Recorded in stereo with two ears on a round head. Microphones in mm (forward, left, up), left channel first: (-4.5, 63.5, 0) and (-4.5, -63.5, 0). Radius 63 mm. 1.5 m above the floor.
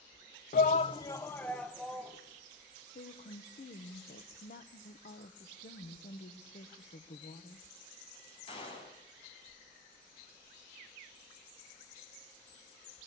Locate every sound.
0.5 s a shout: 65° left (ahead or behind), 0.6 m; by 2.2 s centre (ahead or behind), 2 m
3.0 s a woman speaking: 65° left (ahead or behind), 1.4 m
8.5 s a gunshot: 40° left (ahead or behind), 8 m